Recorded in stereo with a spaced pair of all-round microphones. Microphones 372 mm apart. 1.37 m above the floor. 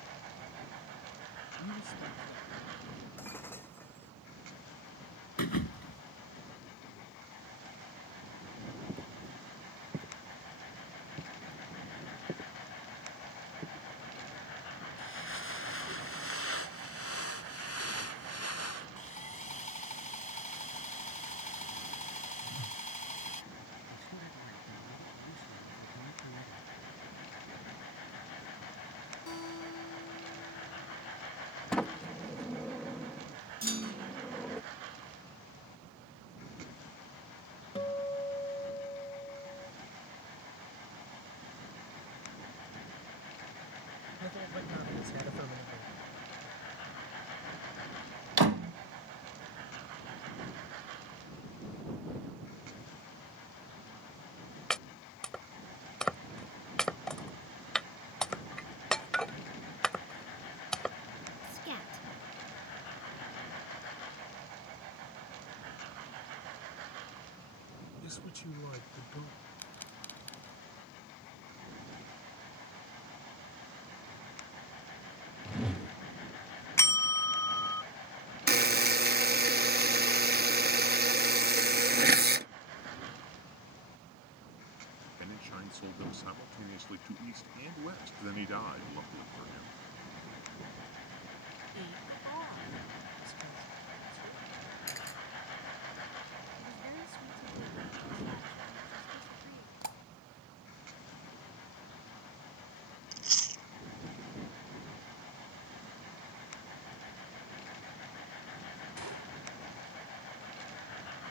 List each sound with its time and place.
1.6 s a man speaking: 80° left
3.2 s breaking glass: 5° left (ahead or behind)
5.4 s a thud: 70° left (ahead or behind)
8.9 s footsteps: 15° right (ahead or behind); by 13.8 s 25° right (ahead or behind)
15.0 s footsteps: 30° left (ahead or behind); by 18.9 s 40° left (ahead or behind)
19.0 s sawing: 20° left (ahead or behind)
22.4 s a whoosh: 60° left (ahead or behind)
23.9 s a man speaking: 85° left
29.3 s a guitar: 55° left (ahead or behind)
31.7 s a sliding door: centre (ahead or behind)
33.6 s a clunk: 25° right (ahead or behind)
37.8 s a guitar: 15° left (ahead or behind)
44.2 s a man speaking: 35° right (ahead or behind)
48.4 s a door slam: 80° right
54.7 s chopping: centre (ahead or behind)
61.4 s a woman speaking: 35° right (ahead or behind)
68.0 s a man speaking: 45° left (ahead or behind)
69.6 s a pop: 5° left (ahead or behind)
75.5 s a whoosh: centre (ahead or behind)
76.8 s a bell: 5° left (ahead or behind)
78.5 s a buzzer: 25° right (ahead or behind)
85.2 s a man speaking: 45° right (ahead or behind)
91.7 s a woman speaking: 65° right (ahead or behind)
94.8 s a camera shutter: 10° left (ahead or behind)
96.6 s a woman speaking: 65° right (ahead or behind)
99.8 s a pop: 50° right (ahead or behind)
103.1 s chewing: 65° right (ahead or behind)
109.0 s a gunshot: 65° right (ahead or behind)